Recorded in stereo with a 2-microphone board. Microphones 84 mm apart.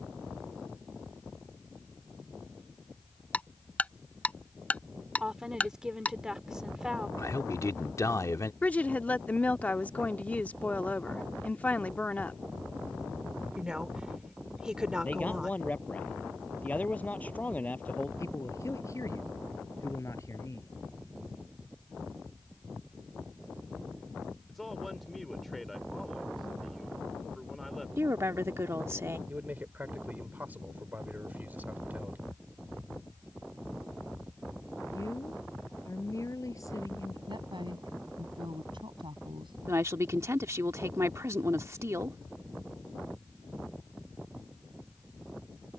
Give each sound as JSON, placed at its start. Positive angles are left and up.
{"t": 3.3, "sound": "ticking", "side_deg": 15}
{"t": 5.2, "sound": "a woman speaking", "side_deg": -10}
{"t": 7.2, "sound": "a man speaking", "side_deg": 40}
{"t": 8.6, "sound": "a woman speaking", "side_deg": 20}
{"t": 13.6, "sound": "a woman speaking", "side_deg": -10}
{"t": 15.0, "sound": "a man speaking", "side_deg": 20}
{"t": 18.2, "sound": "a man speaking", "side_deg": 35}
{"t": 24.5, "sound": "a man speaking", "side_deg": 0}
{"t": 28.0, "sound": "a woman speaking", "side_deg": -30}
{"t": 29.3, "sound": "a man speaking", "side_deg": -20}
{"t": 34.9, "sound": "a woman speaking", "side_deg": 40}
{"t": 37.3, "sound": "a woman speaking", "side_deg": -75}
{"t": 39.7, "sound": "a woman speaking", "side_deg": -35}